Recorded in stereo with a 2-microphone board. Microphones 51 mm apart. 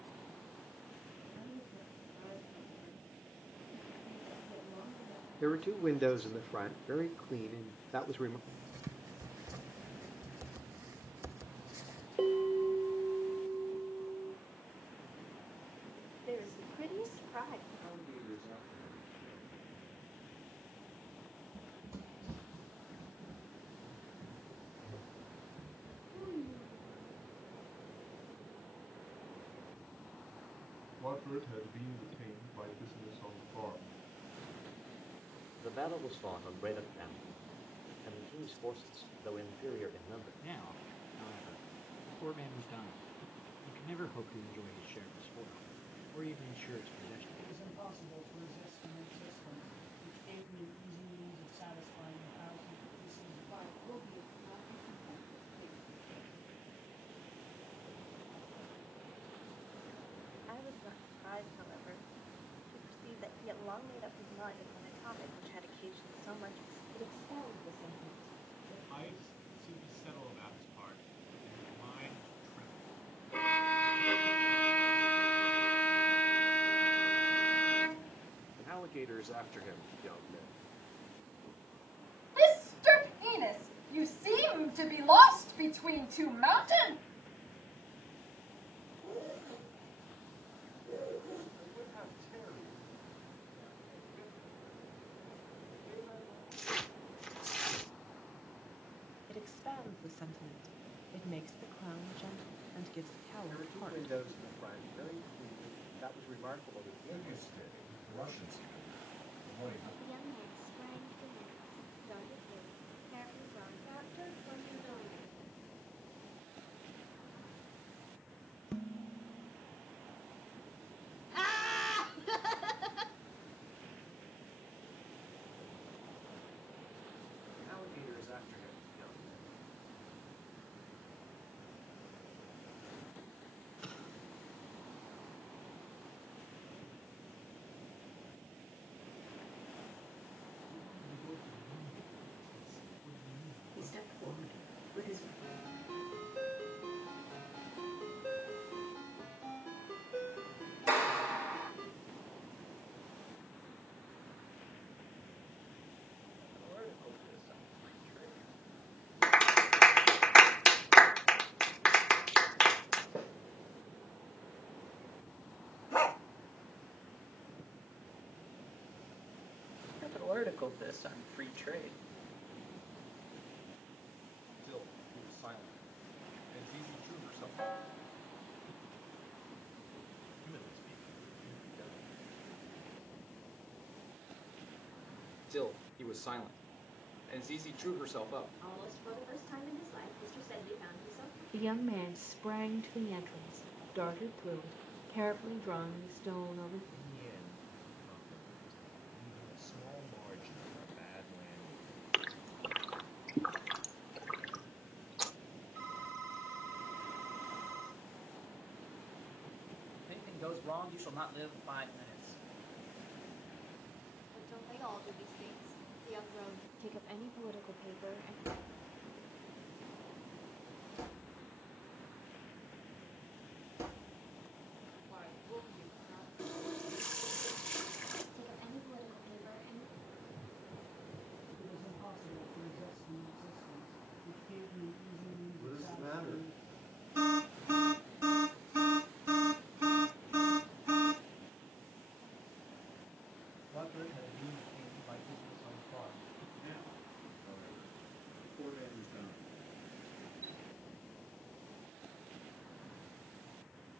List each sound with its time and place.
1.4 s a woman speaking: 65° right (ahead or behind), 8 m
5.4 s a man speaking: 5° right (ahead or behind), 0.7 m
8.5 s writing: 80° right, 0.5 m
12.2 s a bell: 20° right (ahead or behind), 1.5 m
16.3 s a woman speaking: 50° right (ahead or behind), 2.5 m
17.7 s a man speaking: 70° right (ahead or behind), 3.5 m
21.5 s running footsteps: 30° right (ahead or behind), 0.7 m; by 26.9 s 65° right (ahead or behind), 6.5 m
26.1 s a child speaking: 70° right (ahead or behind), 6.5 m
31.0 s a man speaking: 20° right (ahead or behind), 3.5 m
35.6 s a man speaking: 10° right (ahead or behind), 1.5 m
40.4 s a man speaking: 30° left (ahead or behind), 0.9 m
47.4 s a man speaking: 40° right (ahead or behind), 8 m
53.5 s a woman speaking: 75° right (ahead or behind), 7.5 m
60.5 s a woman speaking: 25° right (ahead or behind), 1.5 m
66.9 s a woman speaking: 45° right (ahead or behind), 7.5 m
68.9 s a man speaking: 15° right (ahead or behind), 3 m
73.3 s a violin: 25° left (ahead or behind), 0.7 m
78.6 s a man speaking: centre (ahead or behind), 0.7 m
82.4 s a shout: 65° right (ahead or behind), 2 m
89.0 s a zipper: 55° right (ahead or behind), 4 m
91.6 s a man speaking: 35° right (ahead or behind), 4 m
96.5 s tearing paper: 10° left (ahead or behind), 0.5 m
99.3 s a woman speaking: 10° left (ahead or behind), 1.0 m
103.5 s a man speaking: 50° right (ahead or behind), 2 m
107.1 s a man speaking: 75° right (ahead or behind), 7 m
110.0 s a woman speaking: 35° right (ahead or behind), 1.6 m
113.8 s a woman speaking: 60° right (ahead or behind), 9 m
118.7 s dishes clattering: 15° left (ahead or behind), 0.5 m
121.3 s laughter: 5° left (ahead or behind), 0.7 m
127.6 s a man speaking: 50° right (ahead or behind), 4.5 m
133.8 s an explosion: 15° left (ahead or behind), 1.3 m
140.7 s a man speaking: 20° right (ahead or behind), 5 m
143.8 s a woman speaking: 55° right (ahead or behind), 5 m
145.4 s a ringtone: 45° right (ahead or behind), 7.5 m
150.9 s a clap: 50° right (ahead or behind), 8 m
156.4 s a man speaking: 35° right (ahead or behind), 1.6 m
159.2 s a clap: 15° left (ahead or behind), 0.6 m
163.2 s a snare drum: 40° right (ahead or behind), 3.5 m
165.9 s a dog barking: 50° left (ahead or behind), 0.7 m
170.0 s a man speaking: 45° right (ahead or behind), 1.4 m
174.6 s a man speaking: 40° right (ahead or behind), 2 m
177.6 s a piano: 15° right (ahead or behind), 2 m
180.4 s a man speaking: 20° right (ahead or behind), 2 m
185.5 s a man speaking: 5° left (ahead or behind), 1.0 m
188.6 s a woman speaking: 40° right (ahead or behind), 6.5 m
191.5 s a woman speaking: 40° right (ahead or behind), 1.2 m
196.9 s a man speaking: centre (ahead or behind), 2.0 m
202.1 s a gasp: 5° right (ahead or behind), 0.7 m
205.8 s a phone ringing: 65° right (ahead or behind), 2.5 m
210.1 s a man speaking: 50° right (ahead or behind), 1.8 m
214.3 s a woman speaking: 5° right (ahead or behind), 1.9 m
216.8 s a woman speaking: 30° right (ahead or behind), 0.9 m
218.4 s a thud: 85° right, 4.5 m
225.1 s a woman speaking: 30° right (ahead or behind), 2.5 m
226.4 s a running tap: 25° left (ahead or behind), 1.0 m
228.3 s a woman speaking: 55° right (ahead or behind), 4 m
230.0 s running footsteps: 20° right (ahead or behind), 4.5 m; by 232.5 s 60° right (ahead or behind), 5.5 m
231.6 s a man speaking: 10° right (ahead or behind), 2.5 m
235.6 s a man speaking: 50° right (ahead or behind), 3.5 m
237.2 s an alarm: 60° right (ahead or behind), 3.5 m
243.7 s a man speaking: 20° right (ahead or behind), 3 m
246.6 s a man speaking: 70° right (ahead or behind), 7 m
250.4 s a chime: 85° right, 1.3 m